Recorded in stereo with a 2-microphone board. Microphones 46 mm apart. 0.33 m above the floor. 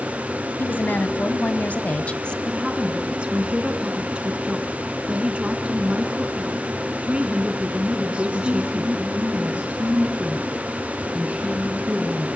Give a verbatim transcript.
He was a man of forty-one years of age. It happened once when Theodore Pavlovich was drunk, that he dropped in one courtyard three hundred ruble notes which he had taken from the list on the floor, and he the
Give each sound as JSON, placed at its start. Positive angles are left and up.
{"t": 0.6, "sound": "a woman speaking", "side_deg": 50, "distance_m": 2.0}
{"t": 2.5, "sound": "a woman speaking", "side_deg": -25, "distance_m": 3.0}
{"t": 8.0, "sound": "a woman speaking", "side_deg": -25, "distance_m": 4.0}